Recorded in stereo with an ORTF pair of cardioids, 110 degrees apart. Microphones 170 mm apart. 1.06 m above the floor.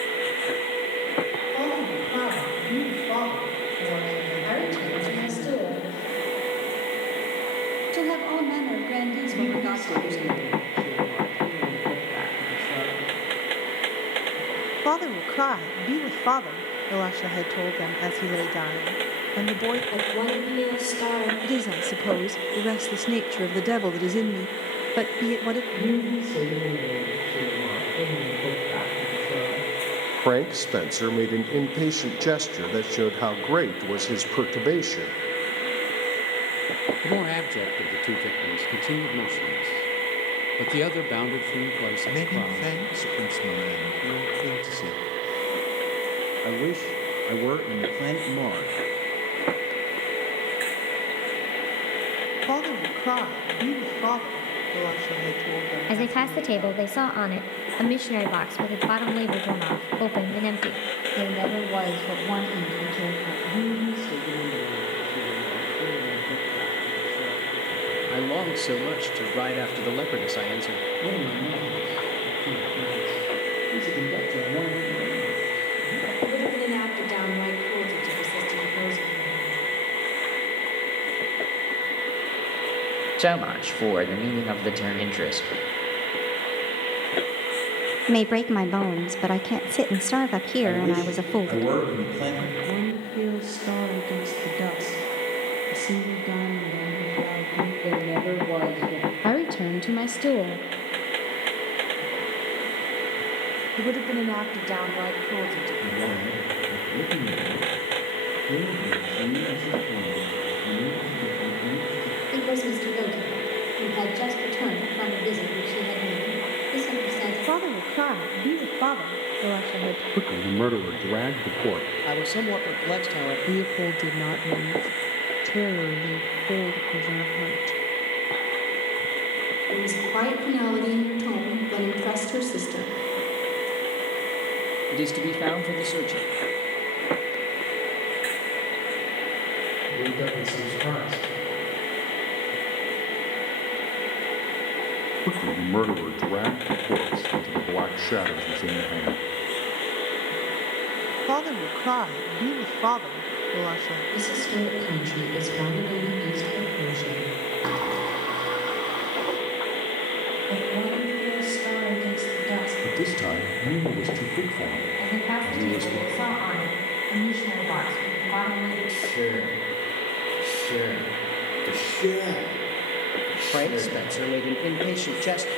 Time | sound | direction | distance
1.5 | a woman speaking | 55° left | 5.5 m
4.5 | a woman speaking | 45° left | 4.5 m
7.9 | a woman speaking | 60° right | 2.5 m
9.3 | a woman speaking | 5° left | 2 m
14.8 | a woman speaking | 20° left | 0.6 m
19.9 | a woman speaking | 35° left | 3.5 m
21.4 | a woman speaking | 5° right | 0.6 m
25.7 | a woman speaking | 10° left | 3.5 m
30.2 | a man speaking | 20° right | 0.8 m
37.0 | a man speaking | 55° left | 0.7 m
42.1 | a man speaking | 55° left | 1.0 m
46.4 | a man speaking | 70° right | 0.7 m
52.5 | a woman speaking | 40° left | 1.5 m
55.9 | a woman speaking | 55° left | 0.7 m
61.2 | a woman speaking | 5° right | 1.5 m
63.5 | a woman speaking | 50° left | 1.4 m
68.1 | a man speaking | 5° left | 1.2 m
71.0 | a man speaking | 25° right | 1.8 m
76.2 | a woman speaking | 50° left | 3 m
83.2 | a man speaking | 5° right | 1.1 m
88.1 | a woman speaking | 5° left | 0.6 m
90.6 | a man speaking | 40° right | 5 m
92.4 | a woman speaking | 70° right | 1.1 m
97.8 | a woman speaking | 25° right | 1.8 m
99.2 | a woman speaking | 30° left | 0.7 m
103.8 | a woman speaking | 20° right | 1.4 m
105.8 | a man speaking | 65° left | 2.0 m
112.3 | a woman speaking | 20° left | 2.5 m
117.5 | a woman speaking | 55° right | 0.7 m
120.2 | a man speaking | 10° right | 0.7 m
122.0 | a man speaking | 30° left | 1.1 m
123.5 | a woman speaking | 15° left | 0.7 m
129.7 | a woman speaking | 35° left | 2.5 m
134.9 | a man speaking | straight ahead | 1.6 m
139.9 | a man speaking | 50° left | 3.5 m
145.3 | a man speaking | 25° left | 1.3 m
151.3 | a woman speaking | 25° right | 0.6 m
154.1 | a woman speaking | 25° right | 4 m
157.6 | a sliding door | 25° right | 1.9 m
160.5 | a woman speaking | 55° right | 6.5 m
162.8 | a man speaking | 25° left | 1.8 m
165.0 | a woman speaking | 25° left | 7 m
168.9 | a man speaking | 35° left | 2.5 m
173.5 | a man speaking | 45° left | 1.4 m